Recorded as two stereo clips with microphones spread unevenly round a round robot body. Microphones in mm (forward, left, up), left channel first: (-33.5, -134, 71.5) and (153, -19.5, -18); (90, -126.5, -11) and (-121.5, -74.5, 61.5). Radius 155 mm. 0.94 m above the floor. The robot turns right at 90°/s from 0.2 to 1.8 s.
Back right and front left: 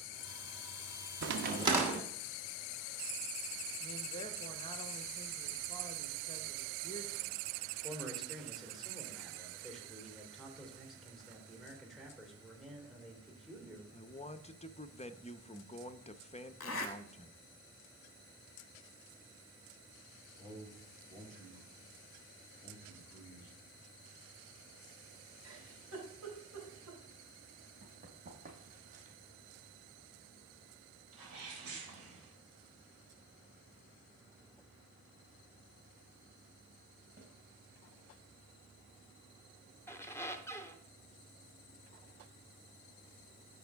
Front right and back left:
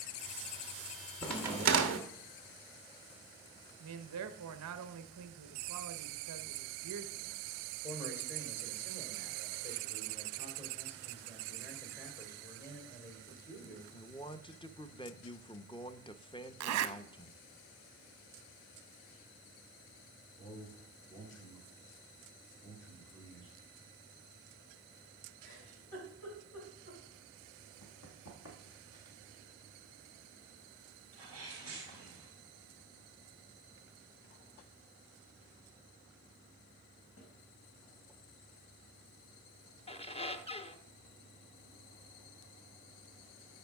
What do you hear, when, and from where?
1.2 s a crack: 60° left, 0.7 m; by 2.0 s 115° left, 0.7 m
3.8 s a man speaking: 130° left, 0.7 m
7.8 s a man speaking: 55° right, 3 m
13.9 s a man speaking: 80° right, 0.8 m
16.6 s a zipper: 160° left, 0.7 m
20.4 s a man speaking: 40° right, 6 m
25.4 s a giggle: 25° left, 3.5 m
27.8 s running footsteps: 25° right, 4 m; by 29.2 s 35° right, 2 m
31.1 s a sneeze: 65° left, 5.5 m
37.2 s a snare drum: 10° right, 3 m
39.9 s a squeak: 85° right, 0.8 m